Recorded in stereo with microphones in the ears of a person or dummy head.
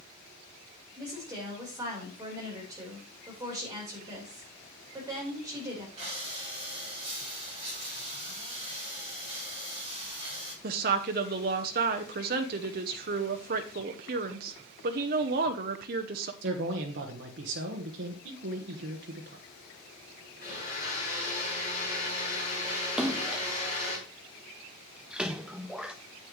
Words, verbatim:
Missus Dale was silent for a minute or two before she answered this, but then she did it. The socket of the lost eye presented, it is true, a frightful appearance, but he no longer appeared to suffer. Zergoian thought it might be so, and became equally eager to depart.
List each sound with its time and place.
1.0 s a woman speaking: 15° right (ahead or behind), 4.5 m
6.0 s breathing: 25° right (ahead or behind), 7 m
10.6 s a woman speaking: 45° right (ahead or behind), 0.8 m
16.4 s a man speaking: 55° right (ahead or behind), 1.4 m
20.4 s a blender: 40° left (ahead or behind), 4.5 m
23.0 s a splash: centre (ahead or behind), 0.5 m